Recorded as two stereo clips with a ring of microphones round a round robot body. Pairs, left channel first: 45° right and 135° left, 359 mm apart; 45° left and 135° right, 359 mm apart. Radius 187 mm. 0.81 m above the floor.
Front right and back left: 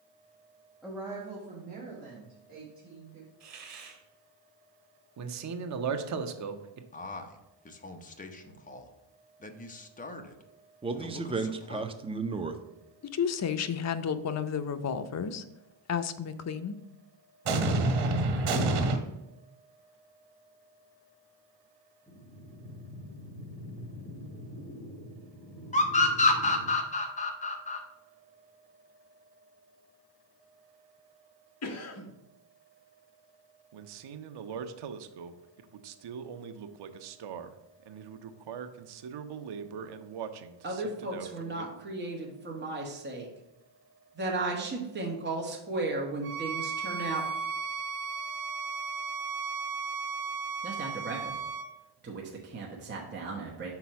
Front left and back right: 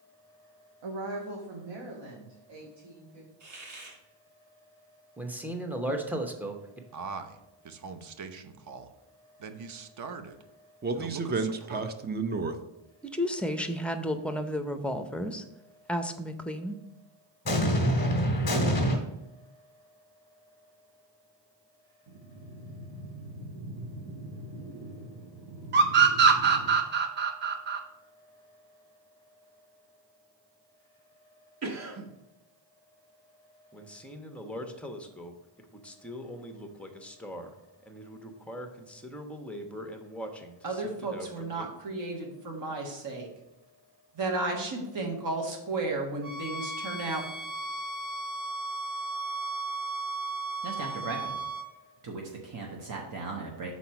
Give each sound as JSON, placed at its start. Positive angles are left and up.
{"t": 0.8, "sound": "a woman speaking", "azimuth_deg": -135, "distance_m": 0.9}
{"t": 3.4, "sound": "a hiss", "azimuth_deg": 180, "distance_m": 2.0}
{"t": 5.2, "sound": "a man speaking", "azimuth_deg": 140, "distance_m": 0.8}
{"t": 6.9, "sound": "a man speaking", "azimuth_deg": -110, "distance_m": 0.8}
{"t": 10.8, "sound": "a man speaking", "azimuth_deg": -165, "distance_m": 0.6}
{"t": 13.0, "sound": "a woman speaking", "azimuth_deg": -40, "distance_m": 0.5}
{"t": 17.4, "sound": "an explosion", "azimuth_deg": 110, "distance_m": 1.4}
{"t": 22.1, "sound": "breathing", "azimuth_deg": -130, "distance_m": 1.2}
{"t": 25.7, "sound": "a scream", "azimuth_deg": -100, "distance_m": 0.6}
{"t": 31.6, "sound": "a cough", "azimuth_deg": -90, "distance_m": 1.2}
{"t": 33.7, "sound": "a man speaking", "azimuth_deg": 130, "distance_m": 0.8}
{"t": 40.6, "sound": "a woman speaking", "azimuth_deg": -165, "distance_m": 1.8}
{"t": 46.2, "sound": "a violin", "azimuth_deg": 170, "distance_m": 1.8}
{"t": 50.6, "sound": "a man speaking", "azimuth_deg": -165, "distance_m": 1.0}